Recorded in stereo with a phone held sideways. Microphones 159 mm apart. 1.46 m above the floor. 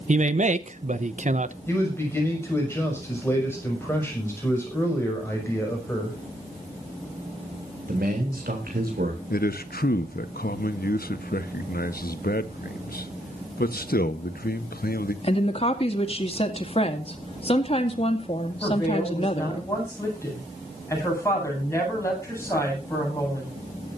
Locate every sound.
0.1 s a man speaking: 50° right (ahead or behind), 0.9 m
1.7 s a man speaking: 15° left (ahead or behind), 6 m
7.9 s a man speaking: 75° right (ahead or behind), 3.5 m
9.3 s a man speaking: 75° left (ahead or behind), 1.2 m
15.2 s a woman speaking: 40° left (ahead or behind), 2.5 m
18.6 s a woman speaking: 15° left (ahead or behind), 9 m